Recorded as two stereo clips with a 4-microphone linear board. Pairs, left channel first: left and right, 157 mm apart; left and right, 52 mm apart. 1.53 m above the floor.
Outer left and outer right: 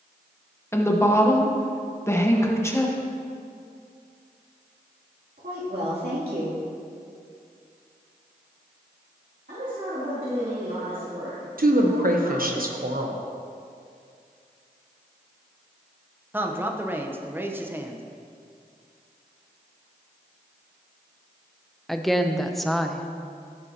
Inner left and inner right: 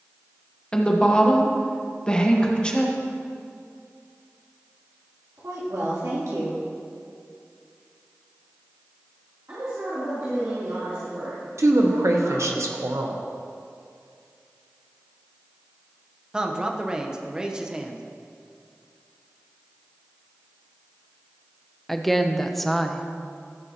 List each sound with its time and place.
0.7 s a woman speaking: 15° left (ahead or behind), 1.0 m
5.4 s a woman speaking: 85° right, 3 m
9.5 s a woman speaking: 65° right (ahead or behind), 3 m
11.6 s a woman speaking: 65° right (ahead or behind), 1.1 m
16.3 s a man speaking: 15° right (ahead or behind), 0.9 m
21.9 s a woman speaking: centre (ahead or behind), 0.6 m